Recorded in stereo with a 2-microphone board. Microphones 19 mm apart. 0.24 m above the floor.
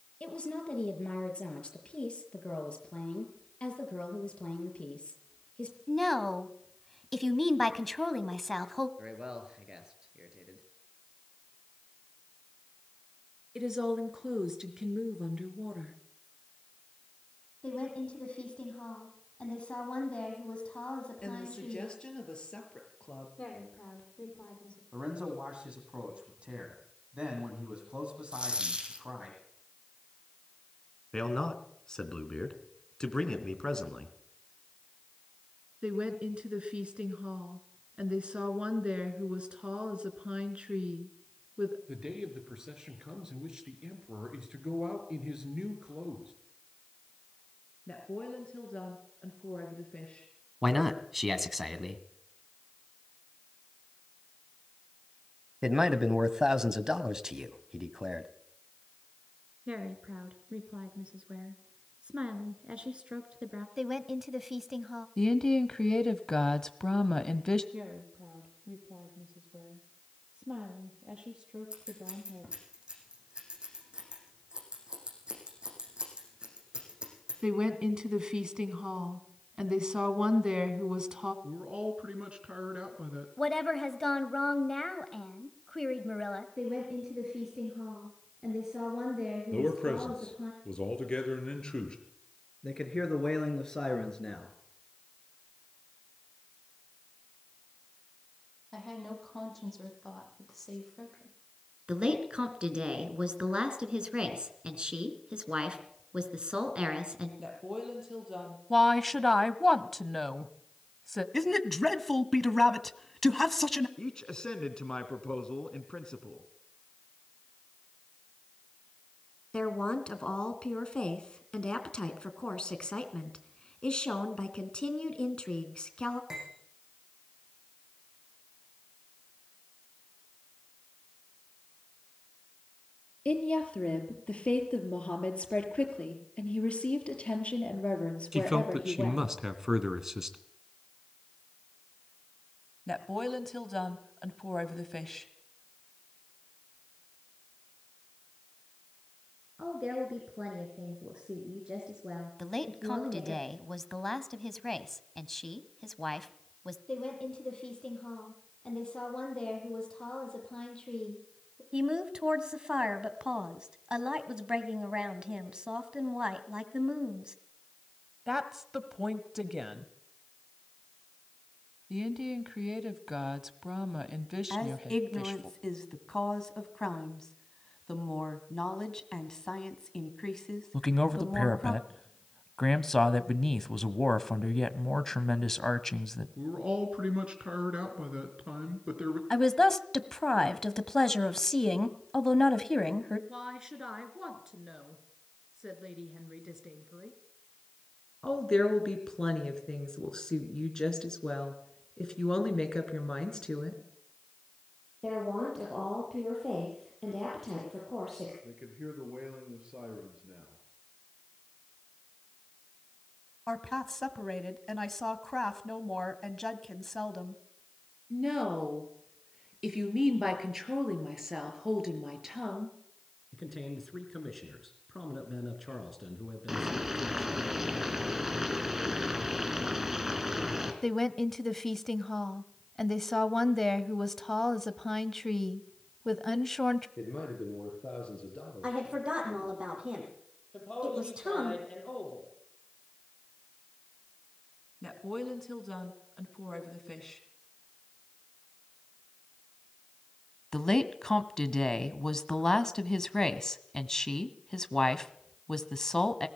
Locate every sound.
0.2 s a woman speaking: 60° left (ahead or behind), 6.5 m
5.9 s a woman speaking: 5° left (ahead or behind), 1.3 m
9.0 s a man speaking: 45° right (ahead or behind), 4.5 m
13.6 s a woman speaking: 25° right (ahead or behind), 3 m
17.6 s a woman speaking: 65° left (ahead or behind), 10 m
21.2 s a woman speaking: 50° left (ahead or behind), 5.5 m
23.4 s a woman speaking: 65° left (ahead or behind), 9 m
24.9 s a man speaking: 65° right (ahead or behind), 9.5 m
28.3 s a dropped coin: 60° right (ahead or behind), 3 m
31.1 s a man speaking: 30° left (ahead or behind), 2.5 m
35.8 s a woman speaking: 70° right (ahead or behind), 2.5 m
41.9 s a man speaking: 40° right (ahead or behind), 5 m
47.9 s a woman speaking: 65° left (ahead or behind), 4.5 m
50.6 s a man speaking: 10° right (ahead or behind), 2.0 m
55.6 s a man speaking: 35° right (ahead or behind), 1.4 m
59.7 s a woman speaking: 70° right (ahead or behind), 3 m
63.8 s a woman speaking: 15° right (ahead or behind), 1.1 m
65.2 s a woman speaking: 30° left (ahead or behind), 1.0 m
67.7 s a woman speaking: 65° right (ahead or behind), 5 m
71.7 s scissors: 55° right (ahead or behind), 8 m
77.4 s a woman speaking: 40° right (ahead or behind), 2.5 m
81.4 s a man speaking: 65° right (ahead or behind), 3.5 m
83.4 s a woman speaking: 15° left (ahead or behind), 1.3 m
86.6 s a woman speaking: 20° right (ahead or behind), 5 m
89.5 s a man speaking: 45° left (ahead or behind), 4.5 m
92.6 s a man speaking: 30° left (ahead or behind), 4 m
98.7 s a woman speaking: 5° left (ahead or behind), 9 m
101.9 s a woman speaking: 55° right (ahead or behind), 3.5 m
107.4 s a woman speaking: 30° right (ahead or behind), 6 m
108.7 s a woman speaking: 5° left (ahead or behind), 1.1 m
111.3 s a man speaking: 5° left (ahead or behind), 1.3 m
114.0 s a man speaking: 40° left (ahead or behind), 2.0 m
119.5 s a woman speaking: 50° left (ahead or behind), 2.5 m
126.3 s cutlery clinking: 30° right (ahead or behind), 9 m
133.2 s a woman speaking: 75° left (ahead or behind), 4.5 m
138.3 s a man speaking: 25° right (ahead or behind), 2 m
142.9 s a woman speaking: 15° left (ahead or behind), 1.7 m
149.6 s a woman speaking: 50° right (ahead or behind), 3.5 m
152.4 s a woman speaking: 15° left (ahead or behind), 1.3 m
156.9 s a woman speaking: 40° left (ahead or behind), 8 m
161.7 s a woman speaking: 45° right (ahead or behind), 1.8 m
168.3 s a woman speaking: 20° right (ahead or behind), 1.2 m
171.9 s a woman speaking: 20° right (ahead or behind), 1.2 m
174.5 s a woman speaking: 30° left (ahead or behind), 2 m
180.7 s a man speaking: 20° left (ahead or behind), 1.1 m
186.4 s a man speaking: 60° right (ahead or behind), 4 m
189.3 s a woman speaking: 20° left (ahead or behind), 1.3 m
193.3 s a woman speaking: 30° right (ahead or behind), 3.5 m
198.2 s a woman speaking: 35° left (ahead or behind), 3.5 m
205.0 s a woman speaking: 5° right (ahead or behind), 7 m
208.4 s a man speaking: 55° right (ahead or behind), 5.5 m
213.5 s a woman speaking: 15° left (ahead or behind), 1.6 m
218.1 s a woman speaking: 20° right (ahead or behind), 5 m
223.3 s a man speaking: centre (ahead or behind), 3 m
226.5 s boiling: 20° right (ahead or behind), 3 m
230.8 s a woman speaking: 15° left (ahead or behind), 1.0 m
237.0 s a man speaking: 60° left (ahead or behind), 5 m
238.6 s a woman speaking: 55° right (ahead or behind), 8 m
240.5 s a man speaking: 45° left (ahead or behind), 8 m
244.8 s a woman speaking: 10° left (ahead or behind), 3 m
250.5 s a woman speaking: 25° left (ahead or behind), 1.4 m